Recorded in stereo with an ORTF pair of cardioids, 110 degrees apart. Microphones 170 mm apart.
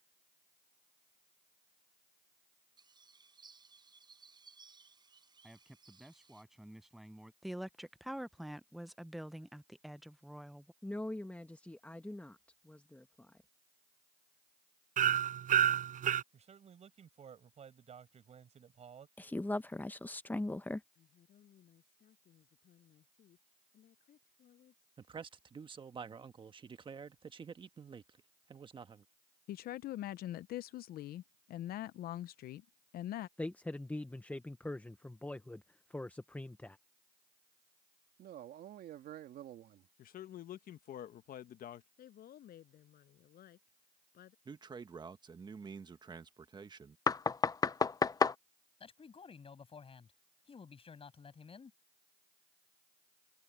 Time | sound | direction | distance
2.8 | a bird | 25° right | ?
5.4 | a man speaking | straight ahead | ?
7.4 | a woman speaking | straight ahead | ?
10.8 | a woman speaking | 10° left | ?
15.0 | hammering | 55° right | ?
16.3 | a man speaking | 40° right | ?
19.2 | a woman speaking | 10° left | ?
20.9 | a woman speaking | 55° left | ?
25.0 | a man speaking | 30° right | ?
29.5 | a woman speaking | 65° left | ?
33.4 | a man speaking | 10° left | ?
38.2 | a man speaking | 65° right | ?
40.0 | a man speaking | 55° left | ?
42.0 | a woman speaking | 65° left | ?
44.5 | a man speaking | 25° right | ?
47.1 | knocking | 20° left | ?
48.8 | a man speaking | 35° left | ?